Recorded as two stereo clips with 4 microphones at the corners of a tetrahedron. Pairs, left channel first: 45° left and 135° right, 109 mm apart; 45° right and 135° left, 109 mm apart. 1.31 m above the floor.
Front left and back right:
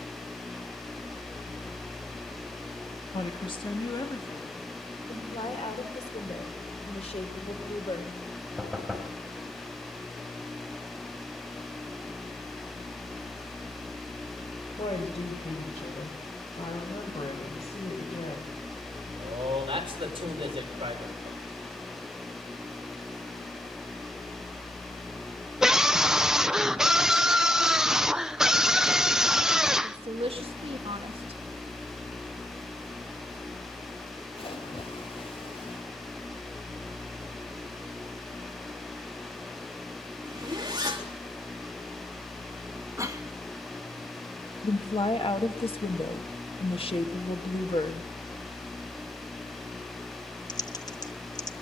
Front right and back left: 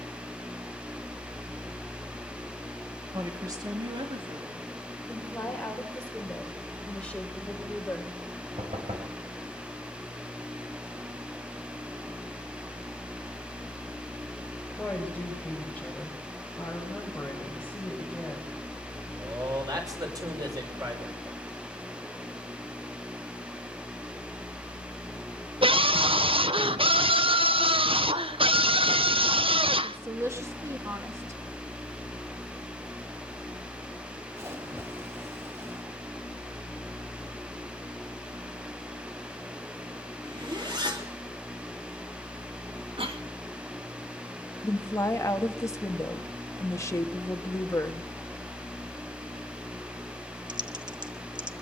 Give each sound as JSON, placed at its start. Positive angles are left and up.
{"t": 3.1, "sound": "a woman speaking", "azimuth_deg": 70, "distance_m": 2.0}
{"t": 5.1, "sound": "a woman speaking", "azimuth_deg": 35, "distance_m": 4.5}
{"t": 8.6, "sound": "knocking", "azimuth_deg": 135, "distance_m": 5.0}
{"t": 14.8, "sound": "a woman speaking", "azimuth_deg": 35, "distance_m": 6.5}
{"t": 19.2, "sound": "a man speaking", "azimuth_deg": -170, "distance_m": 6.0}
{"t": 25.6, "sound": "a scream", "azimuth_deg": 140, "distance_m": 0.9}
{"t": 29.8, "sound": "a woman speaking", "azimuth_deg": -160, "distance_m": 1.7}
{"t": 34.4, "sound": "a splash", "azimuth_deg": 70, "distance_m": 3.5}
{"t": 40.2, "sound": "a zipper", "azimuth_deg": 175, "distance_m": 3.5}
{"t": 43.0, "sound": "a cough", "azimuth_deg": 165, "distance_m": 2.0}
{"t": 44.6, "sound": "a woman speaking", "azimuth_deg": 15, "distance_m": 1.6}
{"t": 50.5, "sound": "typing on a keyboard", "azimuth_deg": 95, "distance_m": 1.2}